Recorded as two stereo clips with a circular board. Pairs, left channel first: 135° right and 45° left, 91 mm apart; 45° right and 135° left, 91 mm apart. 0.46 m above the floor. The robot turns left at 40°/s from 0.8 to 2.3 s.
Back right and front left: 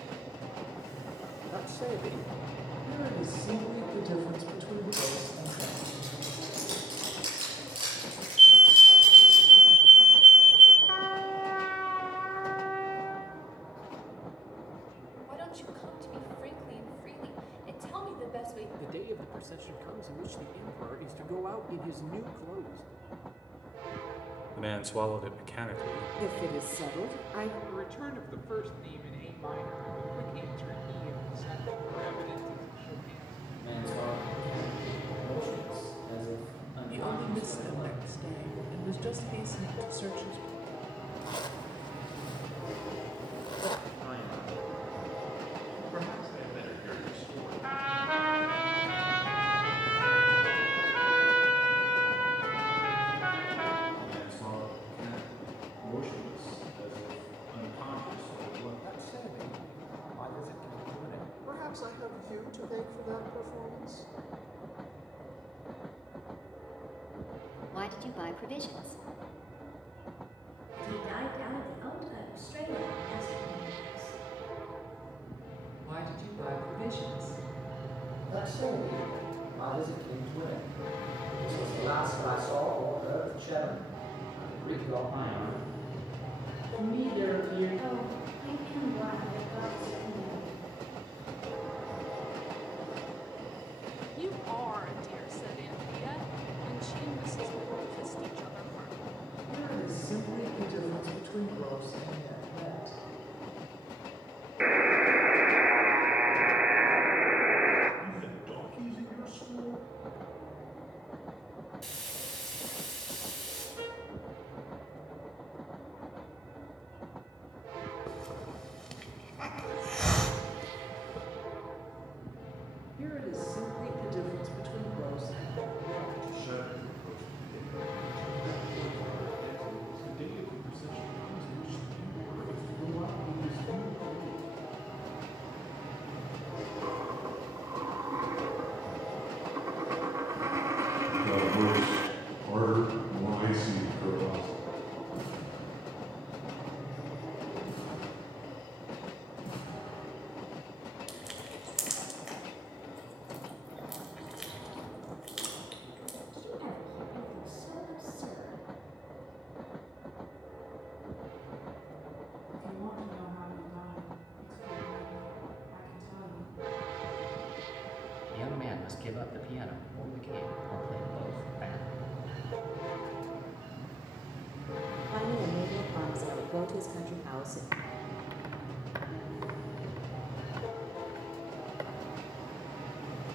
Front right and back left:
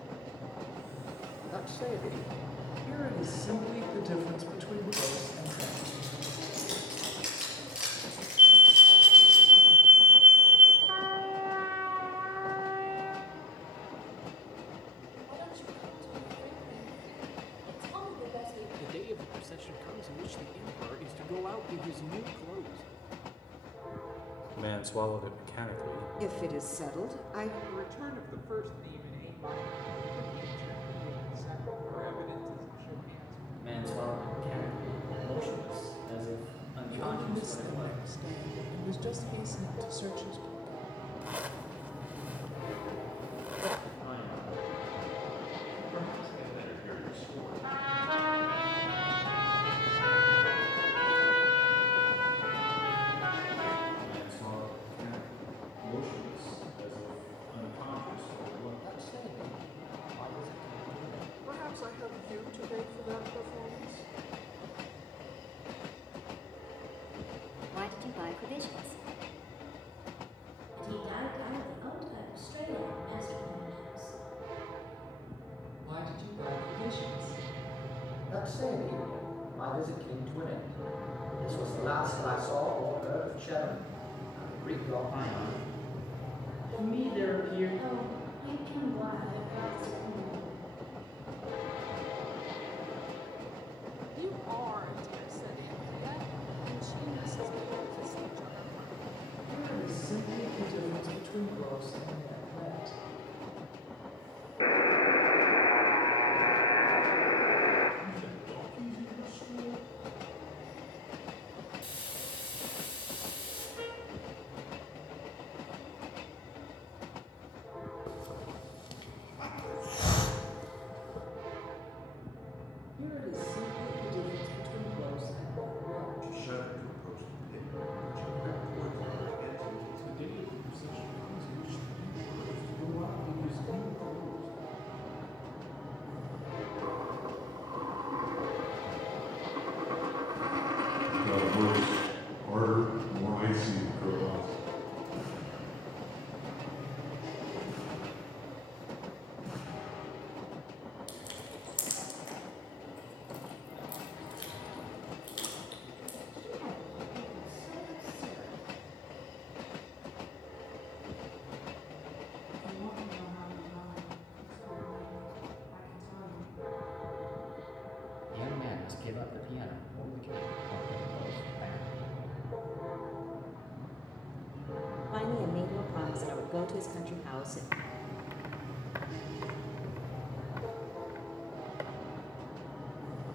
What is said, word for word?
Not shabby. Here it is simply the difference between gross and net. Why don't you come to me frankly and freely and tell me the best way? The day of the procession comes in which the Emperor is to go out in his new clothes. The man swallowed it mechanically. If it is settled, I... The return of the first theme in A minor, the nature key and center were evident as it shook hands. The man saw it mechanically, motionless, as if unconscious. He missed the next day and was just hastening to search his book. I have you to thank for that performance. Why did you buy provisions? He died early, owned by Australia as teenagers. Why did you buy provisions? That same evening, right as it came to an end. This was the last that I saw or heard of Chatham. I agreed to off my own. For me, there appeared. Oh, I can buy the glass. You are a dear, said Anthea, and she and Missus Lord kissed each other heartily. There is simply the difference between gross and net. You said donkeys in your school? Here it is simply the difference between gross and net. Sure. Harder, more icy girls. Young man must give up the piano or the game or play both bad. Finally, I made no promise that I would go to his country house and...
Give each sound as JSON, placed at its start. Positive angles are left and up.
{"t": 1.5, "sound": "a man speaking", "azimuth_deg": 25, "distance_m": 1.2}
{"t": 2.9, "sound": "a woman speaking", "azimuth_deg": 40, "distance_m": 2.5}
{"t": 4.9, "sound": "crushing", "azimuth_deg": 55, "distance_m": 8.0}
{"t": 8.4, "sound": "a fire alarm", "azimuth_deg": 135, "distance_m": 1.7}
{"t": 10.9, "sound": "a trumpet", "azimuth_deg": 155, "distance_m": 1.3}
{"t": 15.3, "sound": "a woman speaking", "azimuth_deg": 140, "distance_m": 2.0}
{"t": 18.8, "sound": "a man speaking", "azimuth_deg": 40, "distance_m": 0.8}
{"t": 24.6, "sound": "a man speaking", "azimuth_deg": -45, "distance_m": 1.0}
{"t": 26.2, "sound": "a woman speaking", "azimuth_deg": 60, "distance_m": 0.8}
{"t": 27.7, "sound": "a woman speaking", "azimuth_deg": 150, "distance_m": 0.9}
{"t": 33.6, "sound": "a man speaking", "azimuth_deg": -140, "distance_m": 3.0}
{"t": 36.9, "sound": "a woman speaking", "azimuth_deg": 105, "distance_m": 1.5}
{"t": 41.2, "sound": "a zipper", "azimuth_deg": -155, "distance_m": 0.7}
{"t": 44.0, "sound": "a man speaking", "azimuth_deg": -35, "distance_m": 5.5}
{"t": 45.9, "sound": "a man speaking", "azimuth_deg": -35, "distance_m": 6.0}
{"t": 47.6, "sound": "a trumpet", "azimuth_deg": 120, "distance_m": 1.9}
{"t": 54.0, "sound": "a man speaking", "azimuth_deg": -60, "distance_m": 4.5}
{"t": 58.8, "sound": "a man speaking", "azimuth_deg": -75, "distance_m": 3.0}
{"t": 61.5, "sound": "a woman speaking", "azimuth_deg": 70, "distance_m": 1.4}
{"t": 67.7, "sound": "a woman speaking", "azimuth_deg": 175, "distance_m": 1.1}
{"t": 70.8, "sound": "a woman speaking", "azimuth_deg": 105, "distance_m": 6.5}
{"t": 75.8, "sound": "a woman speaking", "azimuth_deg": 100, "distance_m": 6.5}
{"t": 78.3, "sound": "a man speaking", "azimuth_deg": 30, "distance_m": 7.5}
{"t": 85.1, "sound": "a man speaking", "azimuth_deg": 30, "distance_m": 3.0}
{"t": 87.8, "sound": "a woman speaking", "azimuth_deg": 120, "distance_m": 7.5}
{"t": 94.2, "sound": "a woman speaking", "azimuth_deg": 145, "distance_m": 0.9}
{"t": 99.5, "sound": "a woman speaking", "azimuth_deg": -70, "distance_m": 6.0}
{"t": 104.6, "sound": "a buzzer", "azimuth_deg": -35, "distance_m": 1.1}
{"t": 108.0, "sound": "a man speaking", "azimuth_deg": -35, "distance_m": 6.0}
{"t": 111.8, "sound": "frying", "azimuth_deg": -50, "distance_m": 3.5}
{"t": 113.8, "sound": "a trumpet", "azimuth_deg": 80, "distance_m": 1.2}
{"t": 118.1, "sound": "a hiss", "azimuth_deg": -50, "distance_m": 1.3}
{"t": 123.0, "sound": "a woman speaking", "azimuth_deg": 125, "distance_m": 5.5}
{"t": 126.2, "sound": "a man speaking", "azimuth_deg": 10, "distance_m": 5.0}
{"t": 130.0, "sound": "a man speaking", "azimuth_deg": -55, "distance_m": 6.5}
{"t": 136.8, "sound": "a dropped coin", "azimuth_deg": 95, "distance_m": 0.7}
{"t": 141.1, "sound": "a man speaking", "azimuth_deg": 75, "distance_m": 4.0}
{"t": 145.1, "sound": "an explosion", "azimuth_deg": -125, "distance_m": 3.0}
{"t": 151.1, "sound": "crushing", "azimuth_deg": -40, "distance_m": 2.5}
{"t": 156.3, "sound": "a woman speaking", "azimuth_deg": 60, "distance_m": 4.0}
{"t": 162.5, "sound": "a woman speaking", "azimuth_deg": 5, "distance_m": 4.0}
{"t": 168.3, "sound": "a man speaking", "azimuth_deg": -55, "distance_m": 3.0}
{"t": 175.1, "sound": "a woman speaking", "azimuth_deg": 30, "distance_m": 1.0}
{"t": 177.7, "sound": "typing on a keyboard", "azimuth_deg": 80, "distance_m": 0.9}